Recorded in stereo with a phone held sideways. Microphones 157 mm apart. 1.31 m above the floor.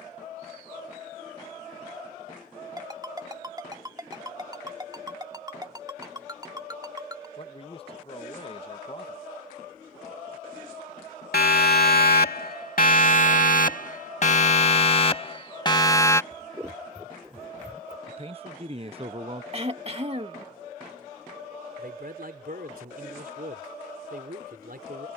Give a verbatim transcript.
What we used to throw away is our profit. Painful duty is overwhelming. They bred like birds in English wood. They rooted like the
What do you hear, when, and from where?
2.8 s a ringtone: 25° right (ahead or behind)
7.4 s a man speaking: 35° left (ahead or behind)
11.3 s a siren: 80° left; by 16.2 s 20° left (ahead or behind)
16.3 s scissors: 10° right (ahead or behind)
18.1 s a man speaking: 40° right (ahead or behind)
19.5 s throat clearing: 40° right (ahead or behind)
21.8 s a man speaking: 70° right (ahead or behind)